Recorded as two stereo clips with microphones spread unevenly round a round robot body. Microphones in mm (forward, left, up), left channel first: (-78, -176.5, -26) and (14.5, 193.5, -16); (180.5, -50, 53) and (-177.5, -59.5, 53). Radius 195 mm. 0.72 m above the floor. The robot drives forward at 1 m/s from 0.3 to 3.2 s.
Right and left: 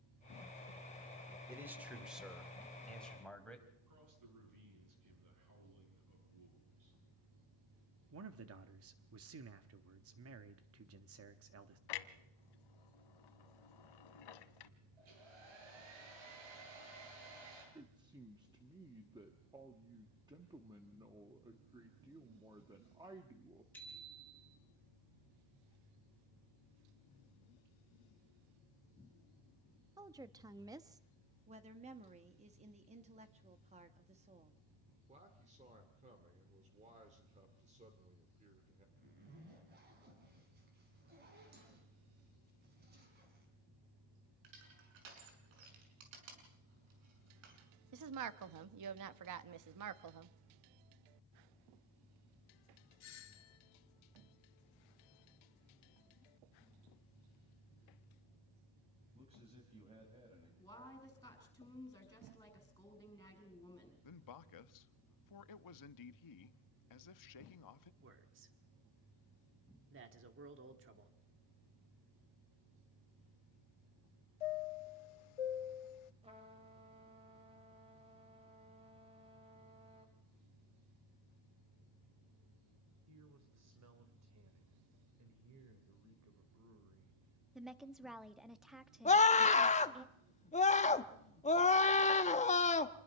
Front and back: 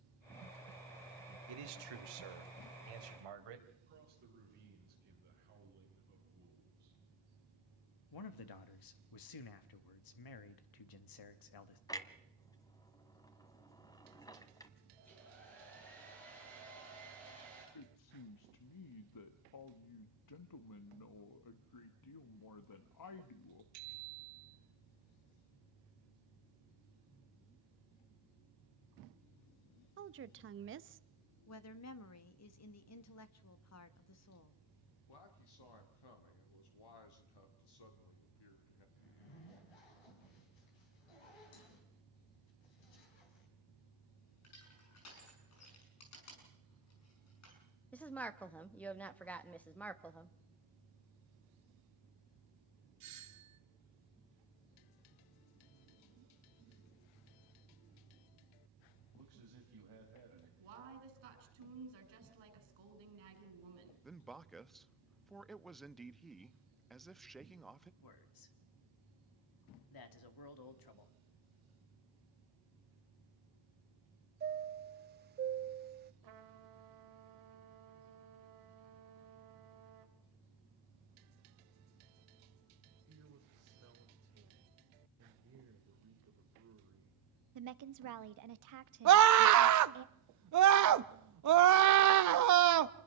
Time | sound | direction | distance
1.5 | a man speaking | 160° left | 2 m
3.9 | a man speaking | 115° left | 9 m
8.1 | a man speaking | 20° left | 0.9 m
11.9 | a clunk | 80° right | 1.2 m
15.0 | a hair dryer | 85° left | 8 m
17.8 | a man speaking | 5° right | 1.1 m
23.7 | a bicycle bell | 170° left | 5.5 m
30.0 | a woman speaking | 155° left | 0.8 m
31.5 | a woman speaking | 10° left | 1.3 m
35.1 | a man speaking | straight ahead | 2 m
39.0 | a zipper | 10° left | 4.5 m
44.4 | crushing | 55° left | 6 m
47.9 | a woman speaking | 85° left | 1.0 m
53.0 | a doorbell | 145° right | 2 m
59.1 | a man speaking | 150° left | 5.5 m
60.6 | a woman speaking | 175° left | 8 m
64.0 | a man speaking | 90° right | 0.9 m
68.0 | a man speaking | 15° left | 2 m
74.4 | a chime | 115° right | 0.6 m
76.2 | a trumpet | 150° left | 4 m
83.1 | a man speaking | 125° left | 2.5 m
87.5 | a woman speaking | 165° left | 1.0 m
89.0 | a scream | 170° right | 1.1 m